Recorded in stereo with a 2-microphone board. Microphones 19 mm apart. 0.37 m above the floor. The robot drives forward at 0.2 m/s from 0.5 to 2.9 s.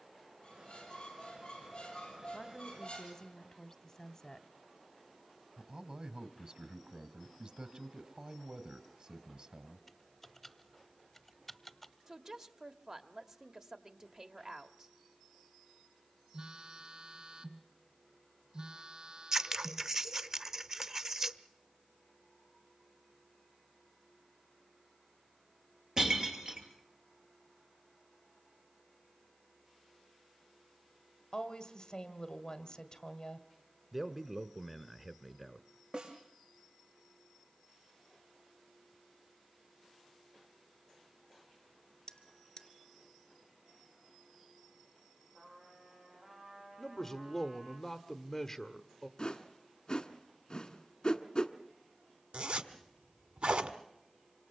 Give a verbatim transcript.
Margaret is gazing out towards the sunset. "All I hope, Mister Hoopdriver, is that you'll get fine weather," said Miss Helen. "So just for fun, let's think of something to pay her out." "Always the same little one," said Tonya. "They'll be local men, I have no doubt." "Numbers alone are not the measure of..."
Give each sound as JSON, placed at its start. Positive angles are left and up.
{"t": 0.4, "sound": "a squeak", "side_deg": 50, "distance_m": 7.0}
{"t": 2.3, "sound": "a woman speaking", "side_deg": 25, "distance_m": 1.0}
{"t": 5.6, "sound": "a man speaking", "side_deg": -45, "distance_m": 1.6}
{"t": 9.9, "sound": "typing on a keyboard", "side_deg": 10, "distance_m": 0.8}
{"t": 12.1, "sound": "a woman speaking", "side_deg": -30, "distance_m": 1.4}
{"t": 16.3, "sound": "a phone buzzing", "side_deg": -45, "distance_m": 1.3}
{"t": 19.3, "sound": "scissors", "side_deg": -25, "distance_m": 0.6}
{"t": 26.0, "sound": "breaking glass", "side_deg": -40, "distance_m": 3.0}
{"t": 31.3, "sound": "a woman speaking", "side_deg": 35, "distance_m": 1.6}
{"t": 33.9, "sound": "a man speaking", "side_deg": -10, "distance_m": 1.1}
{"t": 35.9, "sound": "a snare drum", "side_deg": -55, "distance_m": 4.5}
{"t": 42.1, "sound": "a bell", "side_deg": 30, "distance_m": 1.9}
{"t": 45.3, "sound": "a trumpet", "side_deg": -15, "distance_m": 7.0}
{"t": 46.8, "sound": "a man speaking", "side_deg": 15, "distance_m": 1.1}
{"t": 49.2, "sound": "a whoosh", "side_deg": 40, "distance_m": 1.3}
{"t": 52.3, "sound": "a zipper", "side_deg": -75, "distance_m": 1.2}